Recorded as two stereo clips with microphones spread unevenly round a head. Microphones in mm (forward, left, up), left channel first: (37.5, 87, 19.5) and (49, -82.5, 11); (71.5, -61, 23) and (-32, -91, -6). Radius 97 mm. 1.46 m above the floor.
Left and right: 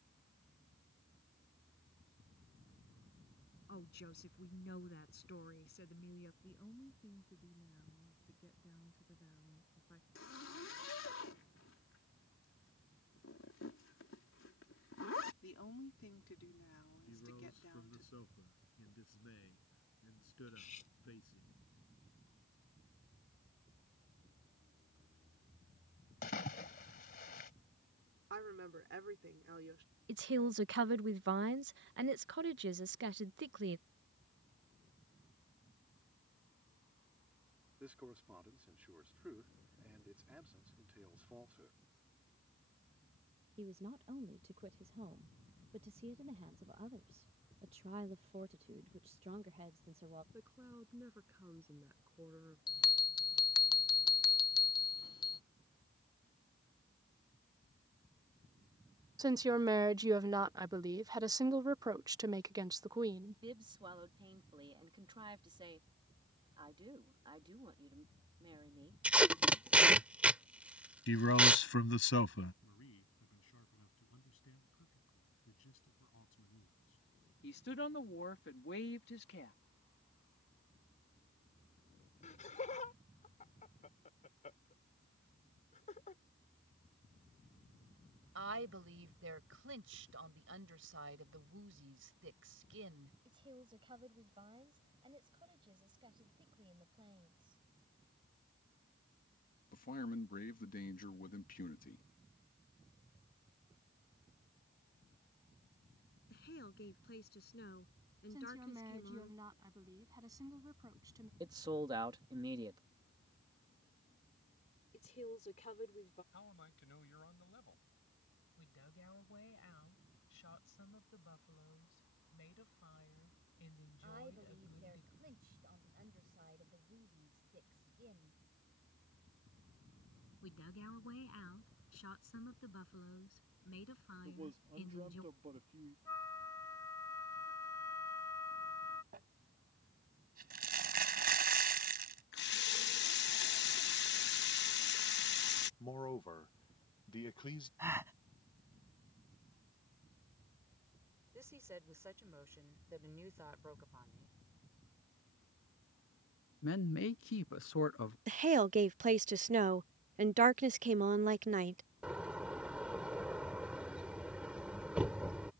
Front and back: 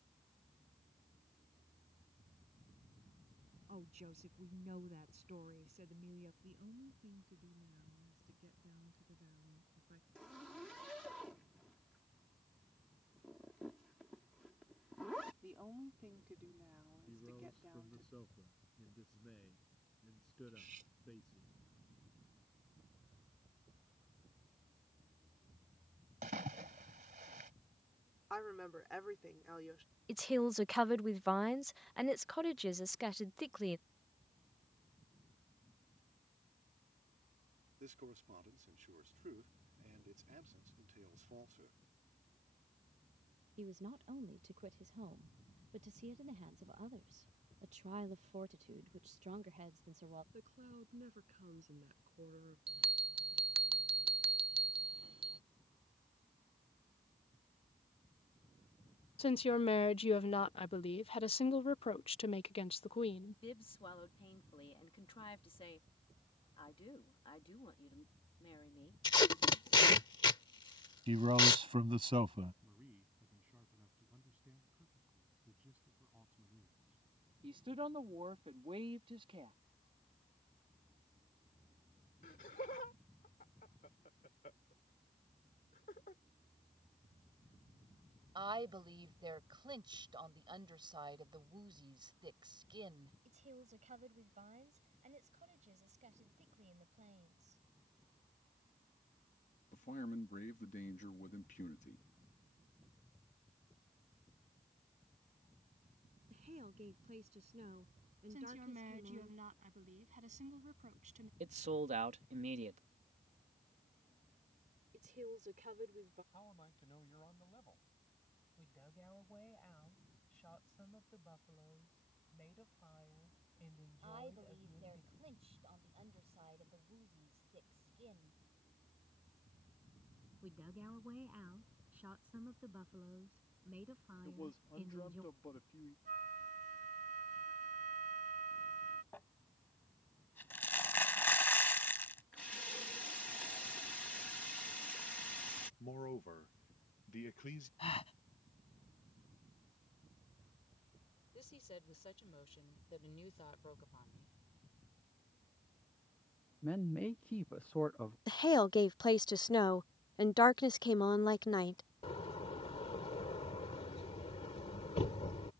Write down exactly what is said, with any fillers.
Oh, Joseph, we know that story, said Amelia. The only thing to do now is to get down to the valley before... The only thing to do now is to get down to... He rose from the sofa in dismay and stood up, facing. I remember everything, Alyosha. Its hills are covered with vines, and its cottages are scattered thickly. This correspondence ensures truth, and its absence entails falsehood. He was not only to quit his home, but to see it in the hands of others, a trial of fortitude which stronger heads than Sir Walter... The cloud never comes in that quarter of... Since your marriage you have not, I believe, had a single reproach to make against the Queen. Bibbs swallowed painfully and contrived to say, I do. I do want you to marry me. He rose from the sofa. Marie had been sharp enough to understand perfectly the gist of her aunt's maneuvers. He stood on the wharf and waved his cap. I believe they're clinched on the underside of the Woozy's thick skin. Its hills are covered with vines, and its cottages are scattered thickly in the plains. The fireman braved the danger with impunity. The hail gave place to snow, and Since darkness your marriage you have not, I believe, had a single reproach to make. It sold out immediately. Its hills are covered with vines. How am I to know you're on the level? We dug our way out, shot some of the buffaloes, made a fire, and enjoyed I believe a good they're dinner. Clinched on the underside of the Woozy's thick skin. We dug our way out, shot some of the buffaloes, made a fire. It was undreamt of but a few... Moreover, the ecclesi... This he said with such emotion that a new thought broke upon me. Men may keep a sort of... The hail gave place to snow, and darkness came on like night.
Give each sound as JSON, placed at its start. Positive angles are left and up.
{"t": 3.7, "sound": "a woman speaking", "azimuth_deg": 140}
{"t": 6.4, "sound": "a woman speaking", "azimuth_deg": 175}
{"t": 10.2, "sound": "a zipper", "azimuth_deg": 100}
{"t": 15.4, "sound": "a woman speaking", "azimuth_deg": 110}
{"t": 17.1, "sound": "a man speaking", "azimuth_deg": 100}
{"t": 20.5, "sound": "cutlery clinking", "azimuth_deg": 150}
{"t": 26.2, "sound": "a splash", "azimuth_deg": 140}
{"t": 28.3, "sound": "a woman speaking", "azimuth_deg": -70}
{"t": 30.1, "sound": "a woman speaking", "azimuth_deg": -70}
{"t": 37.8, "sound": "a man speaking", "azimuth_deg": -170}
{"t": 43.6, "sound": "a woman speaking", "azimuth_deg": -150}
{"t": 50.3, "sound": "a woman speaking", "azimuth_deg": -165}
{"t": 52.7, "sound": "a bell", "azimuth_deg": 150}
{"t": 59.2, "sound": "a woman speaking", "azimuth_deg": -15}
{"t": 63.4, "sound": "a woman speaking", "azimuth_deg": -25}
{"t": 69.0, "sound": "tape being pulled", "azimuth_deg": -5}
{"t": 71.1, "sound": "a man speaking", "azimuth_deg": 130}
{"t": 72.6, "sound": "a man speaking", "azimuth_deg": 110}
{"t": 77.4, "sound": "a woman speaking", "azimuth_deg": 135}
{"t": 82.2, "sound": "laughter", "azimuth_deg": 50}
{"t": 88.3, "sound": "a woman speaking", "azimuth_deg": -115}
{"t": 93.2, "sound": "a woman speaking", "azimuth_deg": -155}
{"t": 99.7, "sound": "a man speaking", "azimuth_deg": 55}
{"t": 106.3, "sound": "a woman speaking", "azimuth_deg": 140}
{"t": 108.3, "sound": "a woman speaking", "azimuth_deg": -160}
{"t": 111.4, "sound": "a man speaking", "azimuth_deg": -155}
{"t": 114.9, "sound": "a woman speaking", "azimuth_deg": 150}
{"t": 116.3, "sound": "a man speaking", "azimuth_deg": 80}
{"t": 118.6, "sound": "a woman speaking", "azimuth_deg": 95}
{"t": 124.0, "sound": "a woman speaking", "azimuth_deg": -135}
{"t": 130.4, "sound": "a woman speaking", "azimuth_deg": 110}
{"t": 134.2, "sound": "a man speaking", "azimuth_deg": -35}
{"t": 136.1, "sound": "a flute", "azimuth_deg": 170}
{"t": 139.1, "sound": "crumpling", "azimuth_deg": -50}
{"t": 142.3, "sound": "a running tap", "azimuth_deg": 90}
{"t": 145.8, "sound": "a man speaking", "azimuth_deg": 30}
{"t": 147.8, "sound": "a gasp", "azimuth_deg": -10}
{"t": 151.3, "sound": "a woman speaking", "azimuth_deg": -10}
{"t": 156.6, "sound": "a man speaking", "azimuth_deg": 100}
{"t": 158.3, "sound": "a woman speaking", "azimuth_deg": -40}
{"t": 162.0, "sound": "a door slam", "azimuth_deg": 0}